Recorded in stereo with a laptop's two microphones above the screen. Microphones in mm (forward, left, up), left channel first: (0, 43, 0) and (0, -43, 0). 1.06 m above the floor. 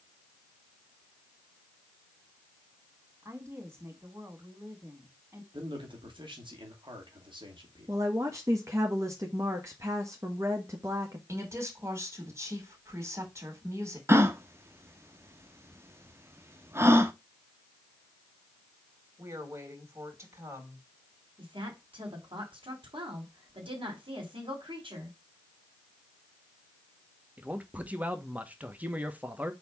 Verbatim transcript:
Ideas make the world we live in, and then look at the proficiency in art of this ancient people. While I watched these Kabbalistic marks pass from red to black in a discourse to the chief preceptor of music. We are waiting for it to come. We sat till the clock struck twelve, but did not see a single creature. It won't put you out much to humor your father.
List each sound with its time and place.
3.2 s a woman speaking: 30° right (ahead or behind), 3.5 m
5.5 s a man speaking: 70° right (ahead or behind), 2 m
7.9 s a woman speaking: 35° right (ahead or behind), 1.3 m
11.3 s a woman speaking: 35° right (ahead or behind), 3 m
14.1 s a gasp: 30° right (ahead or behind), 0.8 m
19.2 s a woman speaking: 35° right (ahead or behind), 3.5 m
21.4 s a woman speaking: 85° right, 3.5 m
27.4 s a man speaking: 15° right (ahead or behind), 1.3 m